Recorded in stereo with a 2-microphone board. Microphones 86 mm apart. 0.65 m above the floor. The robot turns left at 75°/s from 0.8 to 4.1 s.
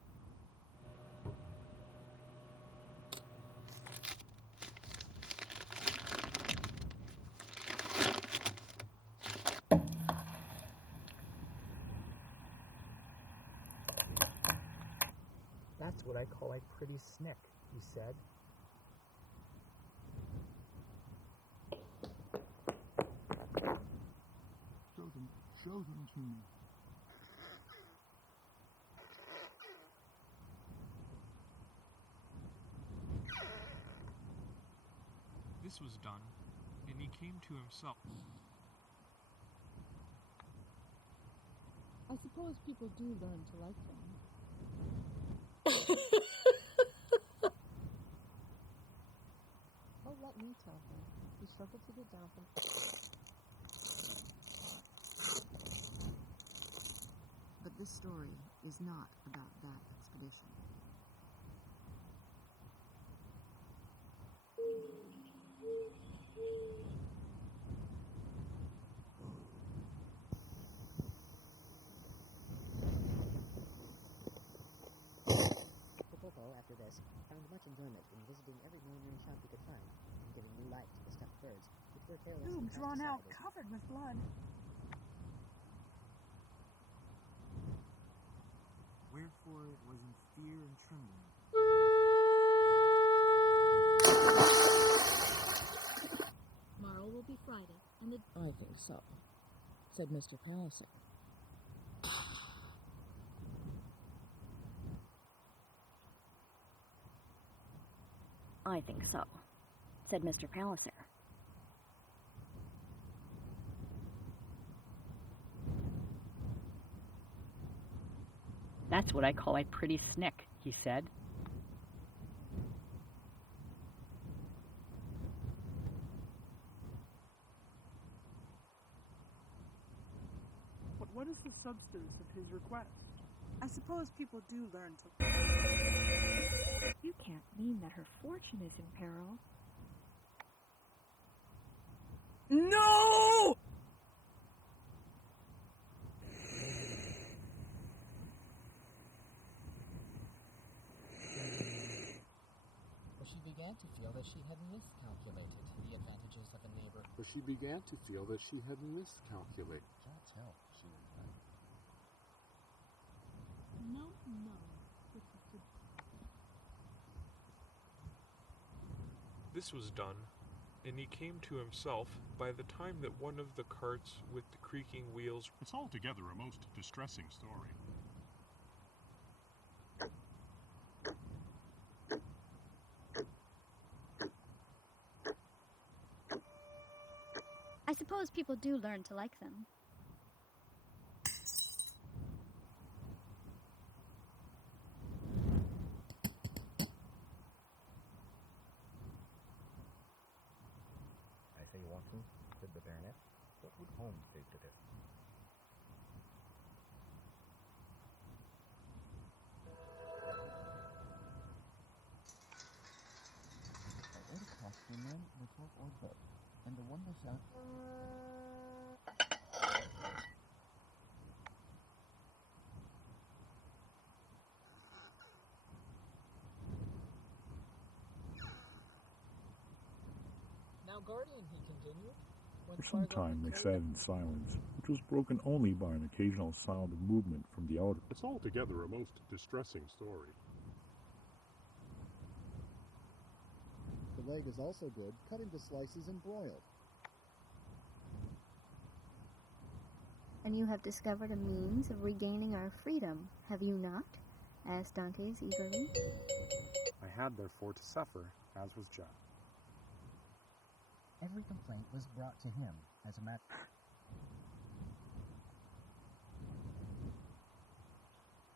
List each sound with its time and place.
1.2 s a cupboard door: 25° left; by 1.7 s 5° right
3.1 s crumpling: 75° right (ahead or behind); by 9.6 s 10° right (ahead or behind)
9.7 s dripping: 20° right (ahead or behind)
15.8 s a man speaking: 50° left (ahead or behind)
21.7 s running footsteps: 20° right (ahead or behind); by 23.9 s 30° left (ahead or behind)
25.0 s a man speaking: 55° right (ahead or behind)
27.1 s a squeak: 45° left (ahead or behind)
29.0 s a squeak: 45° left (ahead or behind)
35.6 s a man speaking: 5° right (ahead or behind)
38.0 s an explosion: 80° right
42.1 s a woman speaking: 55° left (ahead or behind)
45.6 s a giggle: 80° left
50.0 s a woman speaking: 45° right (ahead or behind)
52.6 s crushing: 45° right (ahead or behind)
57.6 s a woman speaking: 45° right (ahead or behind)
64.6 s a bird: 80° left
69.0 s breathing: 40° right (ahead or behind)
70.3 s cutlery clinking: 50° right (ahead or behind)
76.1 s a man speaking: 50° right (ahead or behind)
82.4 s a woman speaking: 35° left (ahead or behind)
89.1 s a man speaking: 30° right (ahead or behind)
91.5 s a flute: 70° left (ahead or behind)
94.0 s a splash: 50° right (ahead or behind)
96.8 s a woman speaking: 85° left
98.3 s a woman speaking: 70° left (ahead or behind)
102.0 s a gunshot: 70° left (ahead or behind)
108.7 s a woman speaking: 15° right (ahead or behind)
118.9 s a man speaking: 15° right (ahead or behind)
131.0 s a woman speaking: 20° left (ahead or behind)
133.6 s a woman speaking: 35° right (ahead or behind)
135.2 s a fire alarm: 25° right (ahead or behind)
137.0 s a woman speaking: 20° left (ahead or behind)
142.5 s a shout: 25° left (ahead or behind)
146.2 s snoring: 25° left (ahead or behind)
153.2 s a man speaking: 80° left
157.2 s a man speaking: 60° left (ahead or behind)
159.9 s a man speaking: 65° right (ahead or behind)
163.8 s a woman speaking: 80° right
165.8 s footsteps: 55° left (ahead or behind); by 169.4 s 30° left (ahead or behind)
169.5 s a man speaking: 5° left (ahead or behind)
175.6 s a man speaking: 5° right (ahead or behind)
180.0 s ticking: 30° left (ahead or behind)
186.4 s a violin: 40° right (ahead or behind)
187.9 s a woman speaking: 10° left (ahead or behind)
191.2 s dishes clattering: 30° right (ahead or behind)
196.1 s a zipper: 70° right (ahead or behind)
201.6 s a man speaking: 25° right (ahead or behind)
209.7 s a whoosh: 60° right (ahead or behind)
212.2 s a chime: 5° left (ahead or behind)
214.1 s a man speaking: 80° left
217.5 s a flute: 50° left (ahead or behind)
219.1 s dishes clattering: 10° right (ahead or behind)
224.7 s a squeak: 40° left (ahead or behind)
230.8 s a man speaking: 60° right (ahead or behind)
232.8 s a man speaking: 25° left (ahead or behind)
238.1 s a man speaking: 60° right (ahead or behind)
244.2 s a man speaking: 50° left (ahead or behind)
250.4 s a woman speaking: 40° right (ahead or behind)
255.5 s a doorbell: 75° right (ahead or behind)
257.0 s a man speaking: 40° right (ahead or behind)
261.2 s a man speaking: 50° right (ahead or behind)
263.5 s a gasp: 30° right (ahead or behind)